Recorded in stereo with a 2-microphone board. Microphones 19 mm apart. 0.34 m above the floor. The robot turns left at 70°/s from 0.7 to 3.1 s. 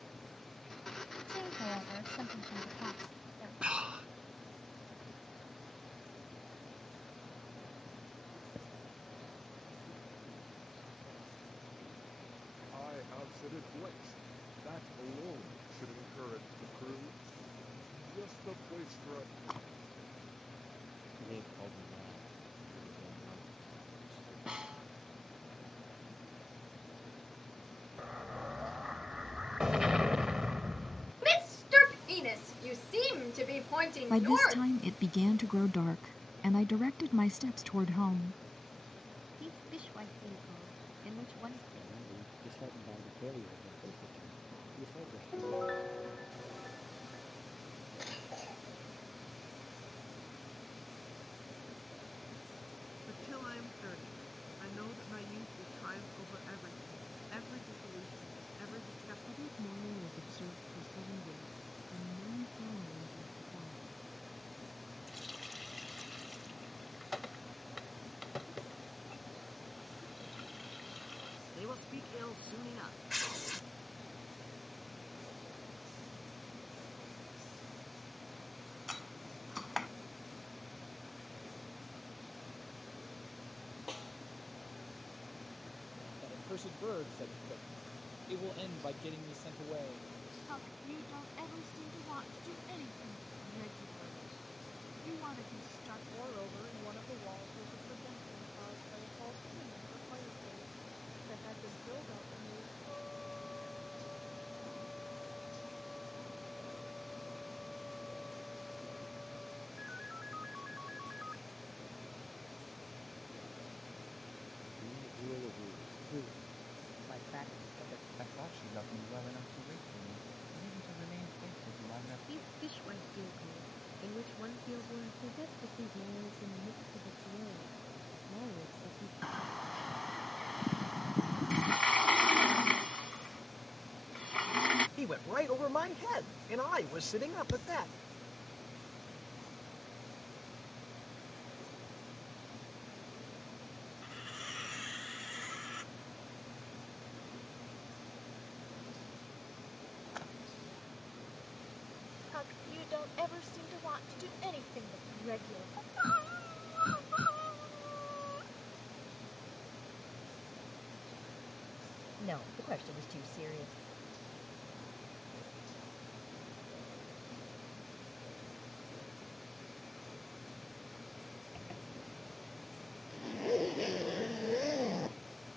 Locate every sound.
1.3 s a woman speaking: 125° left; by 3.5 s 5° right
3.6 s breathing: 70° right (ahead or behind)
8.6 s writing: 20° left (ahead or behind)
12.7 s a man speaking: 40° right (ahead or behind)
19.4 s a splash: 20° left (ahead or behind)
21.2 s a man speaking: 25° right (ahead or behind)
24.5 s a snare drum: 45° right (ahead or behind)
28.0 s an explosion: 45° right (ahead or behind)
31.2 s a shout: centre (ahead or behind)
34.1 s a woman speaking: 15° left (ahead or behind)
39.4 s a woman speaking: 65° right (ahead or behind)
41.8 s a man speaking: 20° right (ahead or behind)
45.3 s a piano: 15° left (ahead or behind)
48.0 s a cough: 10° left (ahead or behind)
53.1 s a woman speaking: 10° right (ahead or behind)
59.3 s a woman speaking: 45° left (ahead or behind)
65.1 s a running tap: 10° right (ahead or behind)
71.5 s a man speaking: 75° right (ahead or behind)
73.1 s tearing paper: 20° right (ahead or behind)
78.9 s a door slam: 10° right (ahead or behind)
83.9 s a snare drum: 40° right (ahead or behind)
86.2 s a man speaking: 20° right (ahead or behind)
90.5 s a woman speaking: 40° right (ahead or behind)
96.1 s a woman speaking: 70° right (ahead or behind)
102.8 s a trumpet: 50° left (ahead or behind)
109.8 s a ringtone: 70° right (ahead or behind)
114.7 s a man speaking: 20° left (ahead or behind)
116.1 s a man speaking: 30° right (ahead or behind)
118.2 s a man speaking: 35° right (ahead or behind)
122.3 s a woman speaking: 75° right (ahead or behind)
125.2 s a woman speaking: 60° right (ahead or behind)
129.2 s a bird: centre (ahead or behind)
131.5 s a sliding door: 65° left (ahead or behind)
135.0 s a man speaking: 20° right (ahead or behind)
137.5 s a thud: 40° left (ahead or behind)
144.0 s cutlery clinking: 40° right (ahead or behind)
150.1 s a splash: 50° right (ahead or behind)
152.3 s a woman speaking: 30° right (ahead or behind)
155.8 s crying: 70° left (ahead or behind)
162.2 s a woman speaking: 25° right (ahead or behind)
171.6 s a zipper: 10° left (ahead or behind)